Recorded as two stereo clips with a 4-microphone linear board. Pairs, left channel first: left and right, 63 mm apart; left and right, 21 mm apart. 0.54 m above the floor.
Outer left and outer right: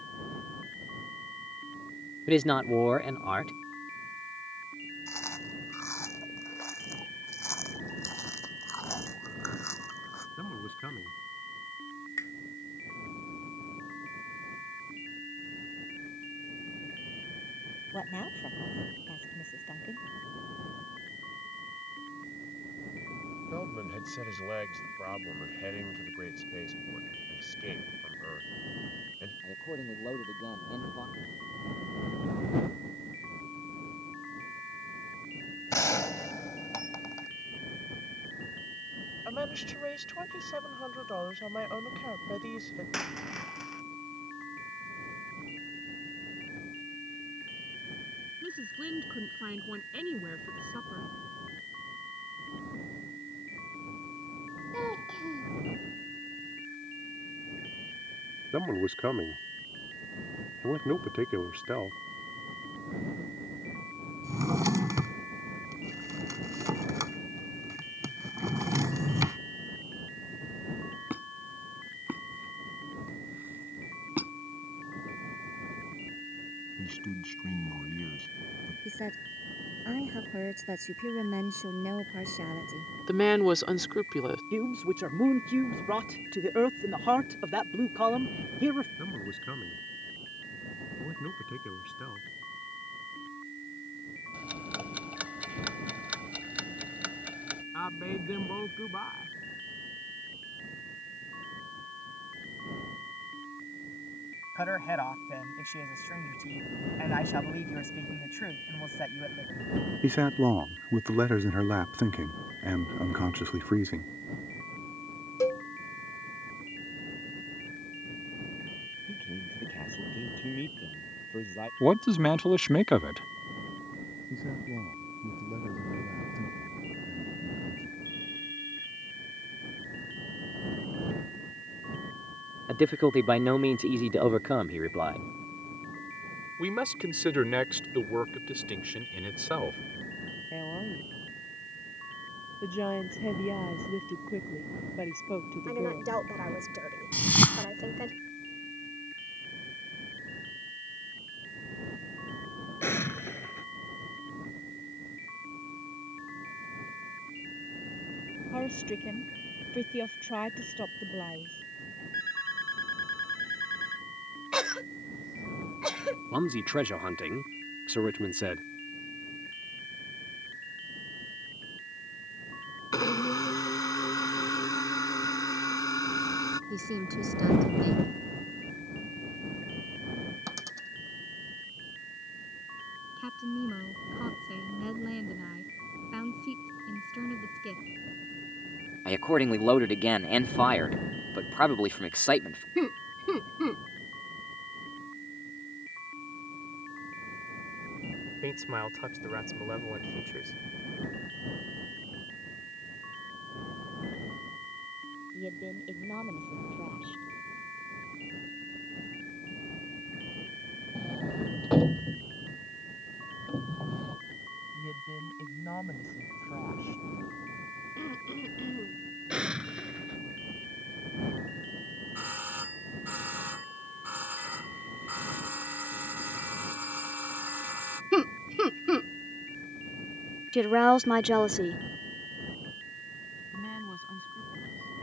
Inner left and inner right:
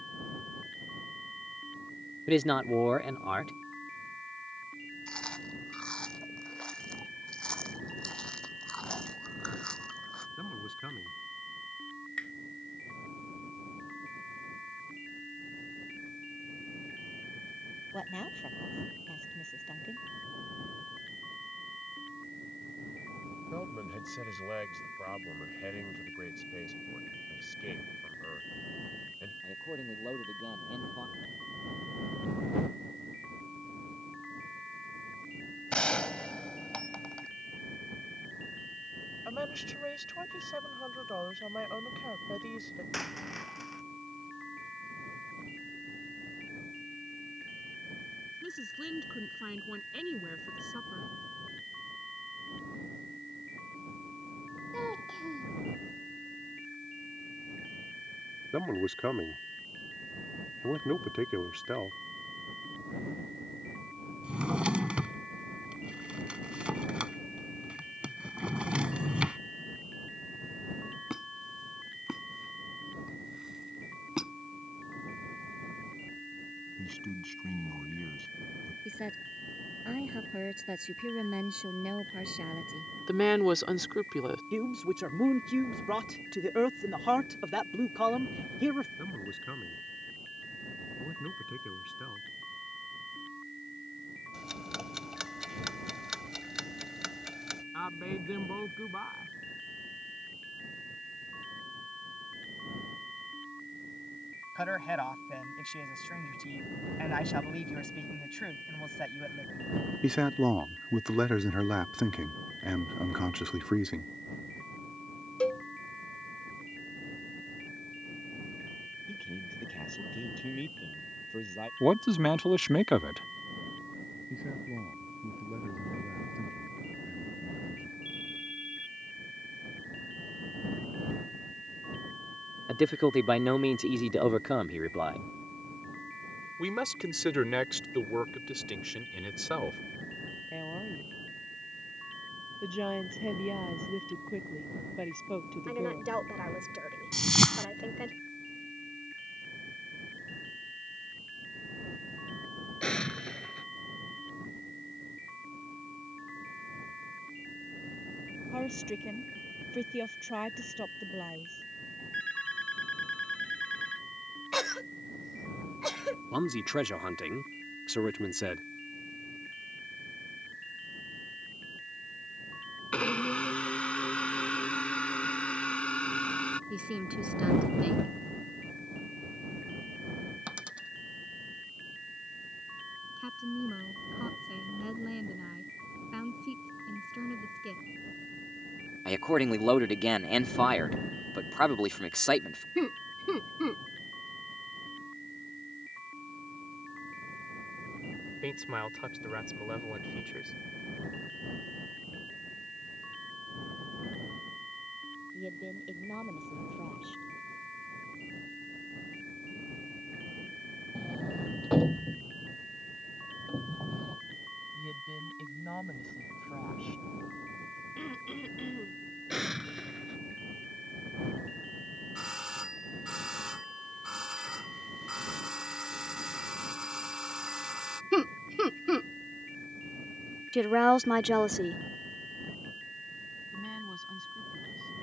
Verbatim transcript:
But is not war an art? Someone was coming. What now, Freckles? Asked Missus Duncan. Feldman had set his legs the problem of heading for the great spaceport and escape from Earth. And I accordingly loaded again and fired. I managed to raise twenty-seven hundred dollars on my own account by the use of it. Missus Lind couldn't find one anywhere for the supper. Someone was coming, and with no particular stealth. We stood straining our ears. He said, I have heard that superior men show no partiality. The man was unscrupulous. Cubes which are moon cubes brought to the Earth in the heart of that blue column. Here ref- Someone was coming, but with no particular stealth. I bade them both goodbye. Cut her head off, then, if she is a stranger to you, and I shall believe you are speaking the truth, and will set you at liberty. He sat long, with the letters in her lap, thinking, and unconsciously freezing. He came to the castle gate to meet them, for Zy- What does Mantelish make of it? He sat long, with the letters in her lap, thinking, and unconsciously. A difficulty by no means easy to overcome, he replied. We must consider next the work of distinction in itself. How are you? The giant's heavy eyes lifted quickly, but he spoke to the I girl. I do not doubt that I was dirty, but I think that... Horror-stricken, Frithiof tried to stop the blaze. Clumsy treasure hunting, Sir Richmond said. He seemed too stunned to think. Captain Nemo, Conseil, Ned Land and I found seats in the stern of the skiff. I accordingly loaded again and fired, but probably from excitement. A faint smile touched the rat's malevolent features. He had been ignominiously thrashed. He had been ignominiously thrashed. She had roused my jealousy.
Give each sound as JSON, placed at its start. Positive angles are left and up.
{"t": 2.3, "sound": "a man speaking", "side_deg": 10}
{"t": 5.1, "sound": "chewing", "side_deg": 45}
{"t": 10.4, "sound": "a man speaking", "side_deg": 30}
{"t": 12.2, "sound": "tapping", "side_deg": 55}
{"t": 17.9, "sound": "a woman speaking", "side_deg": 40}
{"t": 23.5, "sound": "a man speaking", "side_deg": -5}
{"t": 29.4, "sound": "a man speaking", "side_deg": 75}
{"t": 35.7, "sound": "a gunshot", "side_deg": 60}
{"t": 39.2, "sound": "a woman speaking", "side_deg": 0}
{"t": 42.9, "sound": "a dropped coin", "side_deg": -5}
{"t": 48.4, "sound": "a woman speaking", "side_deg": -25}
{"t": 54.7, "sound": "a child speaking", "side_deg": -10}
{"t": 58.5, "sound": "a man speaking", "side_deg": -25}
{"t": 64.2, "sound": "a drawer", "side_deg": -70}
{"t": 71.1, "sound": "a squeak", "side_deg": -35}
{"t": 76.8, "sound": "a man speaking", "side_deg": 10}
{"t": 78.8, "sound": "a woman speaking", "side_deg": -50}
{"t": 83.1, "sound": "a woman speaking", "side_deg": 0}
{"t": 84.5, "sound": "a man speaking", "side_deg": -30}
{"t": 89.0, "sound": "a man speaking", "side_deg": -10}
{"t": 94.3, "sound": "ticking", "side_deg": -25}
{"t": 97.7, "sound": "a woman speaking", "side_deg": 30}
{"t": 104.5, "sound": "a man speaking", "side_deg": 45}
{"t": 110.0, "sound": "a man speaking", "side_deg": -35}
{"t": 115.4, "sound": "a cowbell", "side_deg": 55}
{"t": 119.1, "sound": "a man speaking", "side_deg": 35}
{"t": 121.8, "sound": "a man speaking", "side_deg": 10}
{"t": 124.3, "sound": "a man speaking", "side_deg": -85}
{"t": 128.0, "sound": "a ringtone", "side_deg": -70}
{"t": 132.7, "sound": "a man speaking", "side_deg": -25}
{"t": 136.6, "sound": "a man speaking", "side_deg": -20}
{"t": 140.5, "sound": "a woman speaking", "side_deg": 40}
{"t": 145.7, "sound": "a woman speaking", "side_deg": -65}
{"t": 147.1, "sound": "a whoosh", "side_deg": 25}
{"t": 152.8, "sound": "an explosion", "side_deg": 45}
{"t": 158.5, "sound": "a woman speaking", "side_deg": 20}
{"t": 162.1, "sound": "a phone ringing", "side_deg": 80}
{"t": 164.5, "sound": "a cough", "side_deg": -15}
{"t": 166.3, "sound": "a man speaking", "side_deg": -25}
{"t": 172.9, "sound": "a blender", "side_deg": 80}
{"t": 176.7, "sound": "a woman speaking", "side_deg": -70}
{"t": 180.5, "sound": "a dropped coin", "side_deg": -65}
{"t": 183.2, "sound": "a woman speaking", "side_deg": 5}
{"t": 189.1, "sound": "a man speaking", "side_deg": 25}
{"t": 192.8, "sound": "laughter", "side_deg": 0}
{"t": 198.4, "sound": "a man speaking", "side_deg": -55}
{"t": 205.3, "sound": "a woman speaking", "side_deg": -15}
{"t": 210.9, "sound": "a sliding door", "side_deg": 5}
{"t": 214.7, "sound": "a woman speaking", "side_deg": 45}
{"t": 218.0, "sound": "throat clearing", "side_deg": 70}
{"t": 219.3, "sound": "an explosion", "side_deg": -15}
{"t": 222.2, "sound": "a doorbell", "side_deg": -30}
{"t": 228.1, "sound": "laughter", "side_deg": -15}
{"t": 230.5, "sound": "a woman speaking", "side_deg": -10}
{"t": 233.5, "sound": "a woman speaking", "side_deg": 30}